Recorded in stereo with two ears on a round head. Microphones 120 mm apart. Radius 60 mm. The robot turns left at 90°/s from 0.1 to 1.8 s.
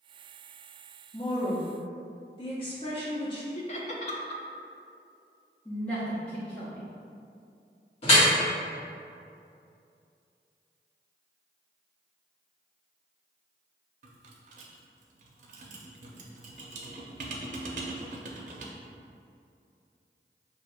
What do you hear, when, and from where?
1.1 s a woman speaking: 140° left, 1.2 m; by 3.5 s 80° left, 1.2 m
3.5 s laughter: 50° left (ahead or behind), 0.7 m
5.7 s a woman speaking: 10° left (ahead or behind), 0.7 m
8.0 s dripping: 45° left (ahead or behind), 1.4 m
14.0 s a rattle: 60° right (ahead or behind), 0.6 m